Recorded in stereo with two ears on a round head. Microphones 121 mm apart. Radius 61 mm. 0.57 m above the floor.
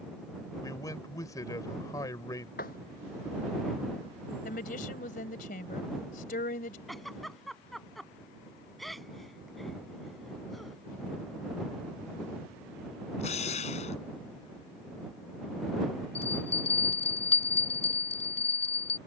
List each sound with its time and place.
0.6 s a man speaking: 25° left (ahead or behind)
2.6 s a door slam: 65° left (ahead or behind)
4.4 s a woman speaking: 70° left (ahead or behind)
6.9 s a giggle: centre (ahead or behind)
13.2 s a drill: 55° left (ahead or behind)
16.1 s a bell: 50° left (ahead or behind)